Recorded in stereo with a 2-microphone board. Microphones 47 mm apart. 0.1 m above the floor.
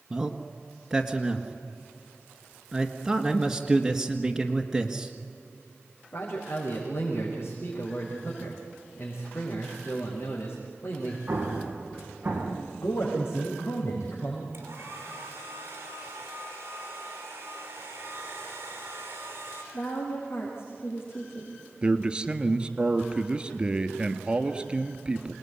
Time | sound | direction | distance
0.1 | a man speaking | 10° right (ahead or behind) | 1.5 m
6.1 | a man speaking | 60° left (ahead or behind) | 5.5 m
11.3 | an explosion | 30° right (ahead or behind) | 7 m
12.8 | a man speaking | 65° left (ahead or behind) | 6 m
14.5 | a hair dryer | 60° right (ahead or behind) | 6 m
19.7 | a woman speaking | 60° left (ahead or behind) | 5.5 m
21.8 | a man speaking | 20° right (ahead or behind) | 1.3 m